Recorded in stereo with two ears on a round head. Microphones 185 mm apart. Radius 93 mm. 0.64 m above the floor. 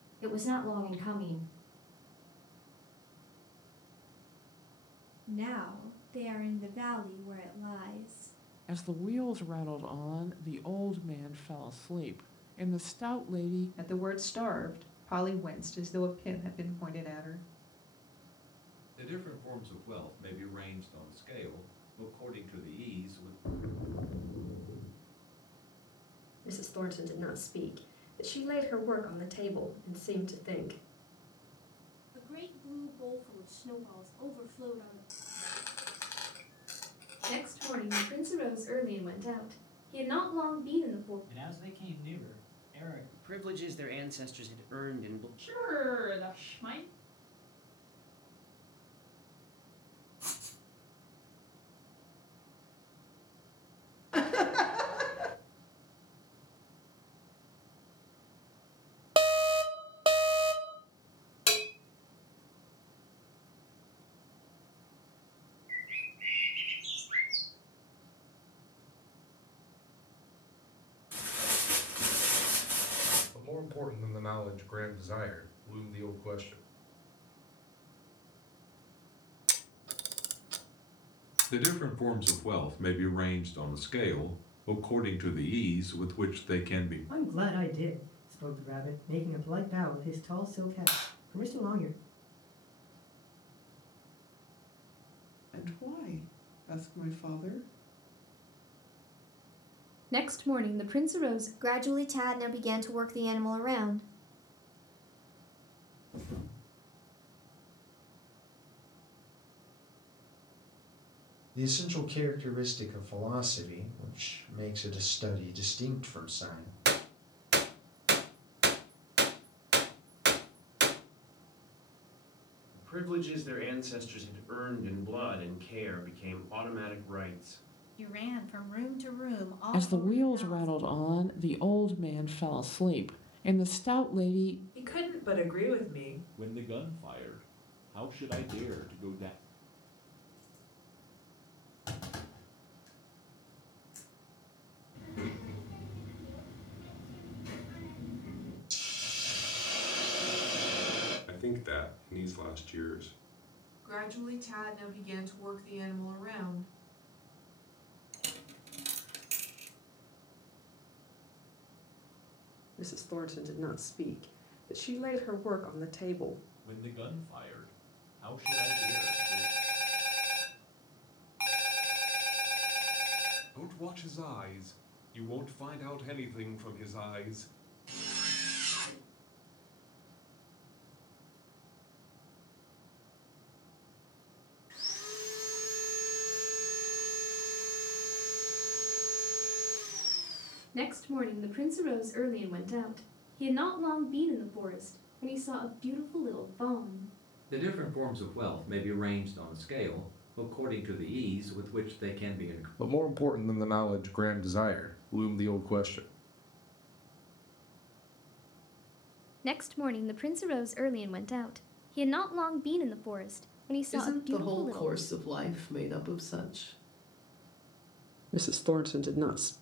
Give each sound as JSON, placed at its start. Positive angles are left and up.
{"t": 0.2, "sound": "a woman speaking", "side_deg": -45, "distance_m": 4.0}
{"t": 5.3, "sound": "a woman speaking", "side_deg": -40, "distance_m": 1.0}
{"t": 8.7, "sound": "a woman speaking", "side_deg": 0, "distance_m": 0.5}
{"t": 13.8, "sound": "a woman speaking", "side_deg": 5, "distance_m": 1.5}
{"t": 19.0, "sound": "a man speaking", "side_deg": -45, "distance_m": 3.5}
{"t": 23.4, "sound": "a splash", "side_deg": 70, "distance_m": 0.9}
{"t": 26.4, "sound": "a woman speaking", "side_deg": 70, "distance_m": 2.5}
{"t": 32.1, "sound": "a woman speaking", "side_deg": -15, "distance_m": 4.0}
{"t": 35.1, "sound": "a squeak", "side_deg": 15, "distance_m": 1.8}
{"t": 37.3, "sound": "a woman speaking", "side_deg": -10, "distance_m": 3.0}
{"t": 41.3, "sound": "a man speaking", "side_deg": -15, "distance_m": 5.5}
{"t": 43.1, "sound": "a man speaking", "side_deg": -50, "distance_m": 1.2}
{"t": 45.4, "sound": "a woman speaking", "side_deg": -60, "distance_m": 3.0}
{"t": 50.2, "sound": "writing", "side_deg": -10, "distance_m": 3.5}
{"t": 54.1, "sound": "laughter", "side_deg": 5, "distance_m": 0.7}
{"t": 59.2, "sound": "an alarm", "side_deg": -25, "distance_m": 0.6}
{"t": 61.5, "sound": "a bell", "side_deg": 30, "distance_m": 2.5}
{"t": 65.7, "sound": "a bird", "side_deg": -35, "distance_m": 1.8}
{"t": 71.1, "sound": "tearing paper", "side_deg": -10, "distance_m": 4.5}
{"t": 73.3, "sound": "a man speaking", "side_deg": -5, "distance_m": 4.5}
{"t": 79.5, "sound": "a camera shutter", "side_deg": -55, "distance_m": 0.5}
{"t": 81.5, "sound": "a man speaking", "side_deg": 50, "distance_m": 1.9}
{"t": 87.1, "sound": "a man speaking", "side_deg": -30, "distance_m": 4.5}
{"t": 90.9, "sound": "a clap", "side_deg": 30, "distance_m": 2.5}
{"t": 95.5, "sound": "a woman speaking", "side_deg": 45, "distance_m": 1.6}
{"t": 100.1, "sound": "a woman speaking", "side_deg": -20, "distance_m": 1.0}
{"t": 101.6, "sound": "a woman speaking", "side_deg": -15, "distance_m": 0.8}
{"t": 106.1, "sound": "a thud", "side_deg": -40, "distance_m": 4.5}
{"t": 111.5, "sound": "a man speaking", "side_deg": -25, "distance_m": 2.5}
{"t": 116.8, "sound": "a gunshot", "side_deg": -50, "distance_m": 0.6}
{"t": 122.7, "sound": "a man speaking", "side_deg": -10, "distance_m": 5.0}
{"t": 128.0, "sound": "a woman speaking", "side_deg": 35, "distance_m": 1.4}
{"t": 129.7, "sound": "a woman speaking", "side_deg": 25, "distance_m": 0.6}
{"t": 134.8, "sound": "a woman speaking", "side_deg": 75, "distance_m": 2.5}
{"t": 136.4, "sound": "a man speaking", "side_deg": -25, "distance_m": 0.8}
{"t": 138.3, "sound": "a clunk", "side_deg": 15, "distance_m": 3.0}
{"t": 144.9, "sound": "a child speaking", "side_deg": 50, "distance_m": 2.0}
{"t": 148.7, "sound": "a hiss", "side_deg": -20, "distance_m": 4.0}
{"t": 151.3, "sound": "a man speaking", "side_deg": 70, "distance_m": 2.5}
{"t": 153.8, "sound": "a woman speaking", "side_deg": -10, "distance_m": 5.5}
{"t": 158.1, "sound": "a dropped coin", "side_deg": -35, "distance_m": 0.8}
{"t": 162.8, "sound": "a woman speaking", "side_deg": 15, "distance_m": 1.4}
{"t": 166.6, "sound": "a man speaking", "side_deg": -25, "distance_m": 3.5}
{"t": 168.4, "sound": "a ringtone", "side_deg": -10, "distance_m": 2.0}
{"t": 173.6, "sound": "a man speaking", "side_deg": 5, "distance_m": 2.0}
{"t": 177.9, "sound": "a zipper", "side_deg": -80, "distance_m": 1.1}
{"t": 184.7, "sound": "sawing", "side_deg": -10, "distance_m": 3.5}
{"t": 190.7, "sound": "a woman speaking", "side_deg": -15, "distance_m": 5.0}
{"t": 197.5, "sound": "a man speaking", "side_deg": -60, "distance_m": 1.4}
{"t": 202.8, "sound": "a man speaking", "side_deg": 20, "distance_m": 0.8}
{"t": 209.4, "sound": "a woman speaking", "side_deg": 0, "distance_m": 0.5}
{"t": 213.9, "sound": "a woman speaking", "side_deg": 0, "distance_m": 2.5}
{"t": 218.3, "sound": "a woman speaking", "side_deg": -25, "distance_m": 0.6}